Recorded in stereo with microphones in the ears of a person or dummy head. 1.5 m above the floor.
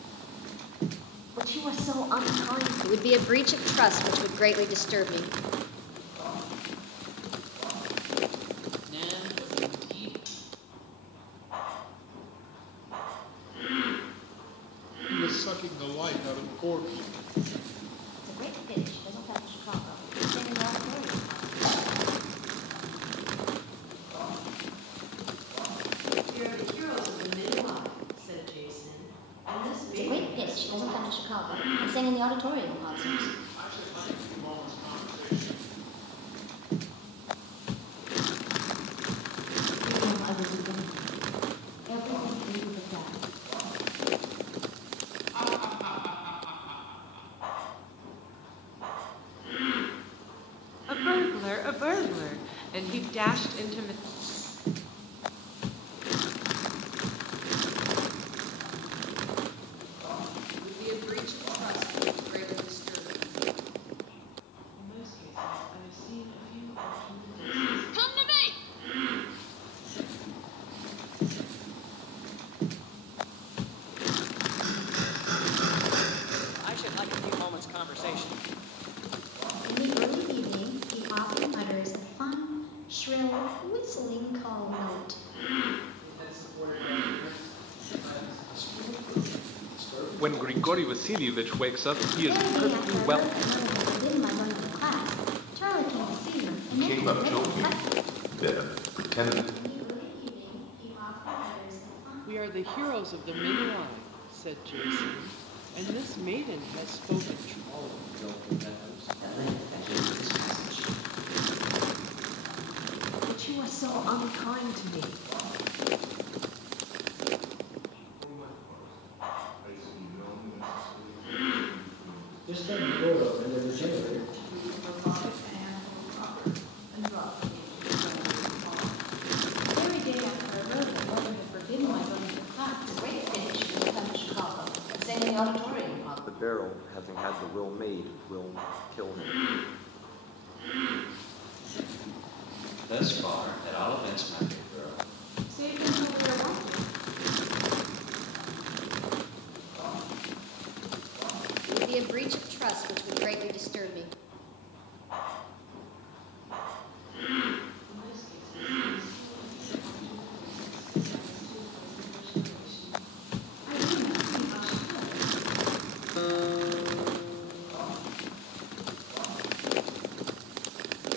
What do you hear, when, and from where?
1.4 s a woman speaking: 25° right (ahead or behind), 1.5 m
2.8 s a woman speaking: 65° left (ahead or behind), 0.7 m
8.9 s a woman speaking: 25° right (ahead or behind), 1.8 m
10.2 s scissors: 85° left, 5 m
15.1 s a man speaking: 40° left (ahead or behind), 1.3 m
18.2 s a woman speaking: 30° left (ahead or behind), 1.6 m
21.6 s a pop: 50° left (ahead or behind), 3.5 m
26.3 s a woman speaking: 65° right (ahead or behind), 4 m
29.9 s a woman speaking: 20° right (ahead or behind), 1.9 m
33.5 s a man speaking: 85° right, 6.5 m
39.8 s a woman speaking: 30° left (ahead or behind), 2.0 m
45.3 s laughter: 65° right (ahead or behind), 5.5 m
50.9 s a woman speaking: 5° right (ahead or behind), 0.9 m
54.0 s a dropped coin: 20° left (ahead or behind), 2 m
60.6 s a woman speaking: 50° right (ahead or behind), 2.0 m
64.8 s a woman speaking: 30° left (ahead or behind), 2 m
67.9 s a woman speaking: 50° left (ahead or behind), 0.7 m
74.6 s breathing: 70° right (ahead or behind), 2.5 m
76.6 s a man speaking: 45° left (ahead or behind), 0.6 m
79.7 s a woman speaking: 75° left (ahead or behind), 1.7 m
86.0 s a man speaking: 80° right, 2 m
88.5 s a man speaking: 60° left (ahead or behind), 2.5 m
90.2 s a man speaking: 15° right (ahead or behind), 0.6 m
92.2 s a woman speaking: 80° left, 1.8 m
96.7 s a man speaking: 35° left (ahead or behind), 1.8 m
99.5 s a woman speaking: 85° right, 7 m
102.3 s a woman speaking: 25° right (ahead or behind), 0.7 m
107.7 s a man speaking: 10° left (ahead or behind), 3 m
109.2 s a man speaking: 75° right (ahead or behind), 4.5 m
113.3 s a woman speaking: 65° left (ahead or behind), 0.9 m
118.2 s a man speaking: 70° right (ahead or behind), 4 m
122.5 s a man speaking: 25° right (ahead or behind), 4 m
124.3 s a woman speaking: 60° right (ahead or behind), 2.5 m
129.7 s a woman speaking: 75° left (ahead or behind), 2.5 m
132.8 s a woman speaking: 20° left (ahead or behind), 4.5 m
136.3 s a man speaking: 5° left (ahead or behind), 1.0 m
142.9 s a man speaking: 45° left (ahead or behind), 3 m
145.5 s a woman speaking: 80° right, 1.2 m
151.7 s a woman speaking: 35° right (ahead or behind), 0.9 m
157.9 s a woman speaking: 5° right (ahead or behind), 4 m
163.7 s a woman speaking: 60° left (ahead or behind), 3 m
166.2 s a guitar: 60° left (ahead or behind), 1.5 m